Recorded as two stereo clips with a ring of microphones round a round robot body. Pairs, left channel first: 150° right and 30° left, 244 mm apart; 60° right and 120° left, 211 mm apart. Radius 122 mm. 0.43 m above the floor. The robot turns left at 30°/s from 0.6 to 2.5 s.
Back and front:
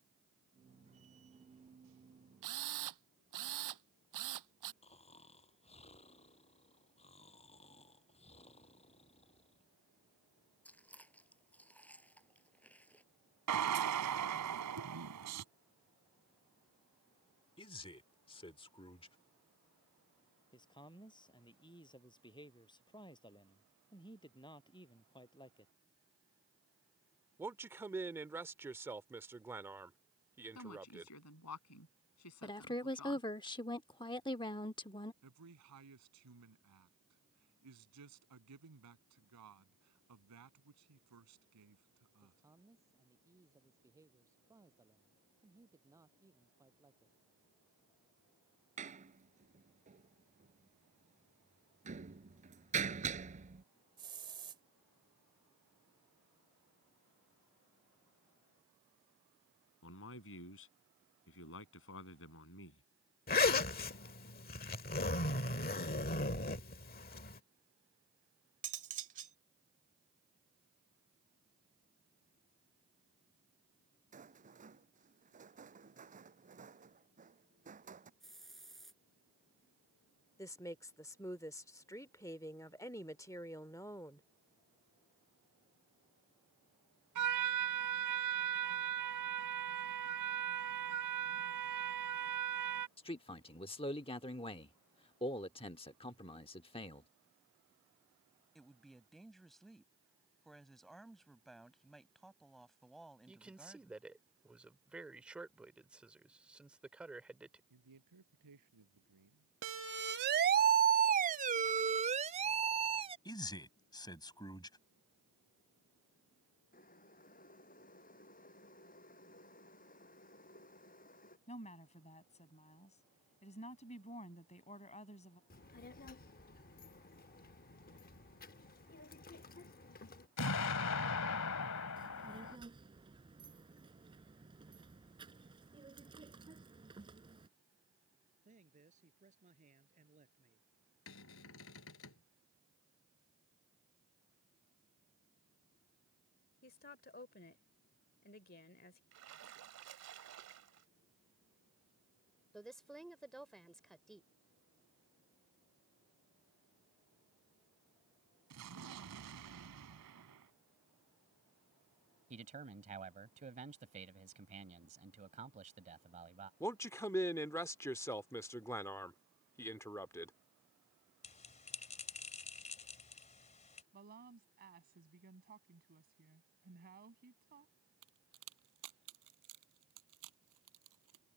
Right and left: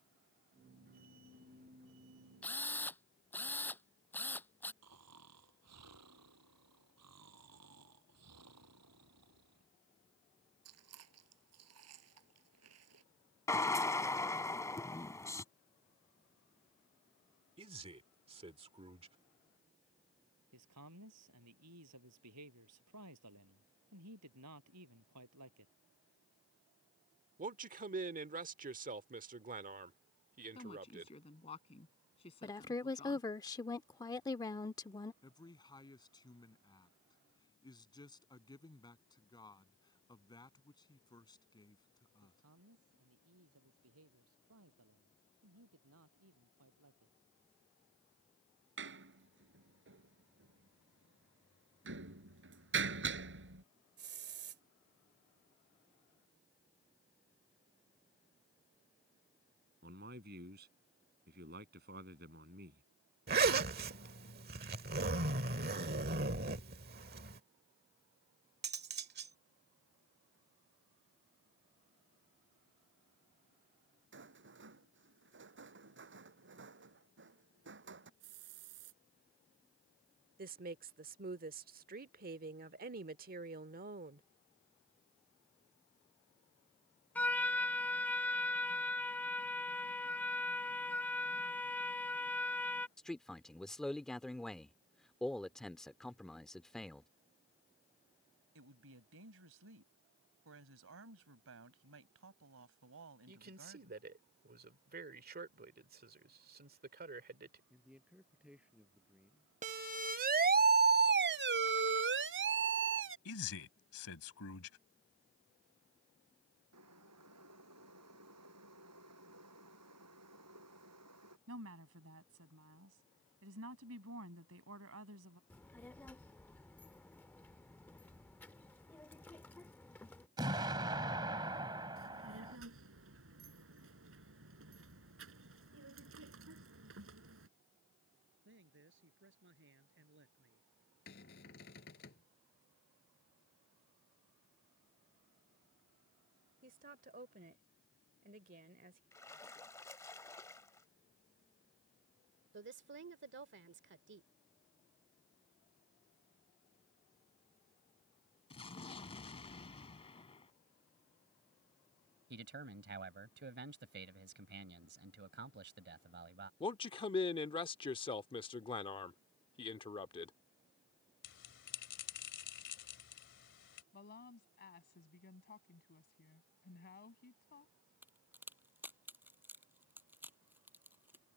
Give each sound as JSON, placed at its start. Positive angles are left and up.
{"t": 2.4, "sound": "a drill", "azimuth_deg": 25}
{"t": 4.8, "sound": "snoring", "azimuth_deg": 145}
{"t": 10.7, "sound": "chewing", "azimuth_deg": 125}
{"t": 13.5, "sound": "a drill", "azimuth_deg": 15}
{"t": 17.6, "sound": "a man speaking", "azimuth_deg": 160}
{"t": 20.5, "sound": "a man speaking", "azimuth_deg": 135}
{"t": 27.4, "sound": "a man speaking", "azimuth_deg": 105}
{"t": 30.6, "sound": "a woman speaking", "azimuth_deg": -130}
{"t": 32.4, "sound": "a woman speaking", "azimuth_deg": -110}
{"t": 35.2, "sound": "a man speaking", "azimuth_deg": 10}
{"t": 42.2, "sound": "a man speaking", "azimuth_deg": 110}
{"t": 48.8, "sound": "a door slam", "azimuth_deg": 90}
{"t": 54.0, "sound": "a hiss", "azimuth_deg": 100}
{"t": 59.8, "sound": "a man speaking", "azimuth_deg": 170}
{"t": 63.3, "sound": "a zipper", "azimuth_deg": 160}
{"t": 68.6, "sound": "cutlery clinking", "azimuth_deg": 85}
{"t": 74.1, "sound": "a rattle", "azimuth_deg": 90}
{"t": 78.2, "sound": "a hiss", "azimuth_deg": 120}
{"t": 80.4, "sound": "a woman speaking", "azimuth_deg": 140}
{"t": 87.2, "sound": "a trumpet", "azimuth_deg": 25}
{"t": 93.0, "sound": "a man speaking", "azimuth_deg": -145}
{"t": 98.5, "sound": "a woman speaking", "azimuth_deg": 120}
{"t": 103.3, "sound": "a man speaking", "azimuth_deg": 115}
{"t": 107.7, "sound": "a man speaking", "azimuth_deg": 35}
{"t": 109.6, "sound": "a siren", "azimuth_deg": 70}
{"t": 113.2, "sound": "a man speaking", "azimuth_deg": -75}
{"t": 116.7, "sound": "boiling", "azimuth_deg": 150}
{"t": 121.5, "sound": "a woman speaking", "azimuth_deg": 145}
{"t": 125.5, "sound": "a child speaking", "azimuth_deg": -135}
{"t": 130.4, "sound": "an explosion", "azimuth_deg": -170}
{"t": 132.0, "sound": "a child speaking", "azimuth_deg": 100}
{"t": 138.4, "sound": "a man speaking", "azimuth_deg": 90}
{"t": 141.1, "sound": "a cupboard door", "azimuth_deg": -115}
{"t": 146.6, "sound": "a woman speaking", "azimuth_deg": 165}
{"t": 149.1, "sound": "a splash", "azimuth_deg": 15}
{"t": 152.5, "sound": "a woman speaking", "azimuth_deg": 120}
{"t": 158.5, "sound": "an explosion", "azimuth_deg": 5}
{"t": 162.3, "sound": "a man speaking", "azimuth_deg": 90}
{"t": 166.6, "sound": "a man speaking", "azimuth_deg": -85}
{"t": 171.2, "sound": "a bell", "azimuth_deg": -90}
{"t": 173.9, "sound": "a woman speaking", "azimuth_deg": -20}
{"t": 178.0, "sound": "a crack", "azimuth_deg": 40}